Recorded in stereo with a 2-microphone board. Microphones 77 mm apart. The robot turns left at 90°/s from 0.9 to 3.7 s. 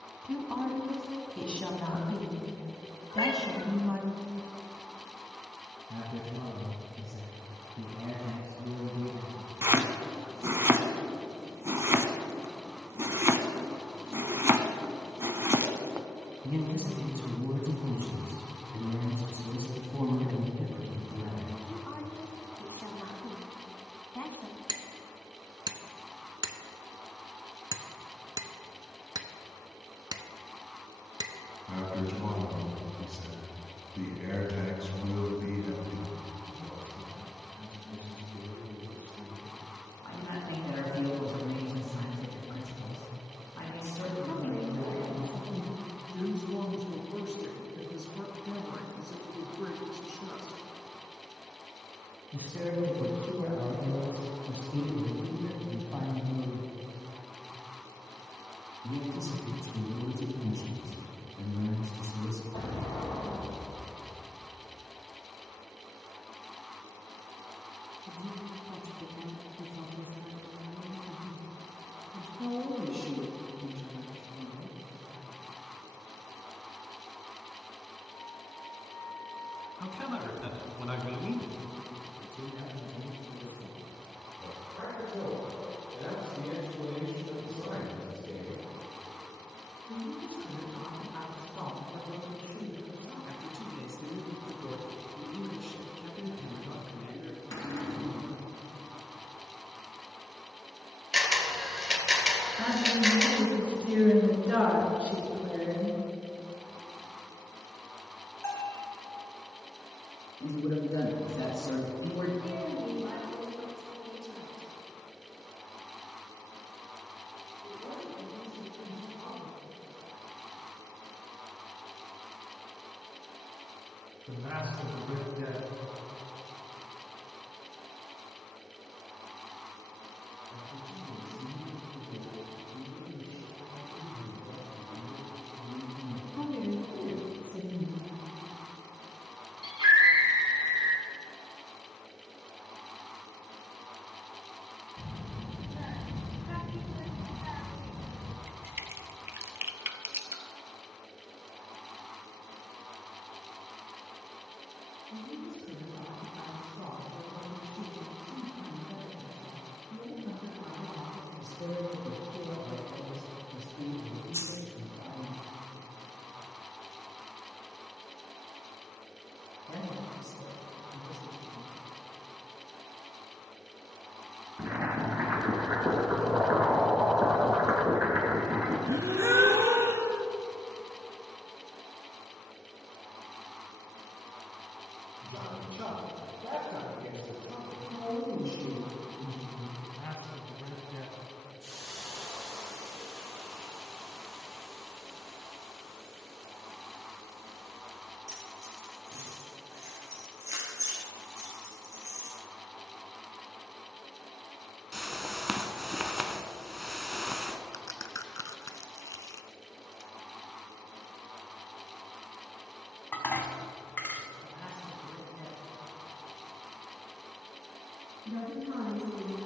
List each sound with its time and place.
0.2 s a woman speaking: 10° right (ahead or behind), 1.5 m; by 4.1 s 20° right (ahead or behind), 1.5 m
3.1 s a cat meowing: 100° left, 0.8 m; by 3.7 s 45° left, 0.8 m
5.9 s a man speaking: 50° right (ahead or behind), 2.5 m
9.6 s chopping: 35° right (ahead or behind), 0.5 m
16.4 s a man speaking: 30° right (ahead or behind), 1.9 m
21.6 s a woman speaking: 25° left (ahead or behind), 1.2 m
24.7 s hammering: 65° right (ahead or behind), 0.5 m
31.7 s a man speaking: 5° right (ahead or behind), 1.9 m
36.5 s a man speaking: 25° right (ahead or behind), 3.5 m
40.0 s a man speaking: 45° left (ahead or behind), 2 m
44.3 s a woman speaking: 20° left (ahead or behind), 1.1 m
46.1 s a woman speaking: 10° right (ahead or behind), 1.9 m
52.3 s a man speaking: 20° right (ahead or behind), 1.5 m
58.8 s a man speaking: 45° left (ahead or behind), 2.5 m
62.5 s an explosion: 80° left, 1.8 m
68.1 s a woman speaking: 35° right (ahead or behind), 1.3 m
72.4 s a woman speaking: 5° right (ahead or behind), 1.4 m
78.1 s a flute: 65° left (ahead or behind), 0.9 m
79.8 s a man speaking: centre (ahead or behind), 1.4 m
82.2 s a man speaking: 35° right (ahead or behind), 3 m
84.4 s a man speaking: centre (ahead or behind), 4 m
89.9 s a woman speaking: 15° left (ahead or behind), 3 m
93.2 s a man speaking: 5° left (ahead or behind), 1.8 m
97.5 s a cupboard door: 55° left (ahead or behind), 1.9 m
101.1 s a camera shutter: 10° right (ahead or behind), 1.7 m
102.6 s a woman speaking: 15° right (ahead or behind), 2.5 m
108.4 s a bell: 40° left (ahead or behind), 2 m
110.4 s a man speaking: 55° left (ahead or behind), 1.8 m
112.4 s a woman speaking: 5° right (ahead or behind), 4 m
117.6 s a woman speaking: 65° left (ahead or behind), 3.5 m
124.3 s a man speaking: 30° right (ahead or behind), 3 m
130.5 s a man speaking: 70° left (ahead or behind), 3 m
136.4 s a woman speaking: 25° left (ahead or behind), 1.4 m
139.6 s a scream: 70° right (ahead or behind), 3 m
145.0 s a child speaking: 5° right (ahead or behind), 0.6 m
148.5 s a crack: 30° right (ahead or behind), 0.6 m
155.1 s a woman speaking: 10° right (ahead or behind), 2.5 m
161.4 s a man speaking: 65° left (ahead or behind), 2.5 m
164.3 s a dropped coin: 40° right (ahead or behind), 0.7 m
169.7 s a woman speaking: 55° left (ahead or behind), 2.5 m
174.6 s boiling: 35° right (ahead or behind), 1.6 m
178.9 s a gasp: 35° right (ahead or behind), 0.6 m
185.2 s a man speaking: 70° right (ahead or behind), 3 m
187.9 s a woman speaking: 55° right (ahead or behind), 3 m
189.8 s a man speaking: 30° left (ahead or behind), 1.1 m
191.6 s a hiss: centre (ahead or behind), 3.5 m
198.3 s keys jangling: 40° right (ahead or behind), 2.5 m
204.9 s a whoosh: 10° right (ahead or behind), 0.6 m
207.7 s a crack: 45° left (ahead or behind), 0.5 m
213.1 s dishes clattering: 25° left (ahead or behind), 0.8 m
214.4 s a man speaking: 10° left (ahead or behind), 1.9 m
218.2 s a woman speaking: 55° right (ahead or behind), 2.5 m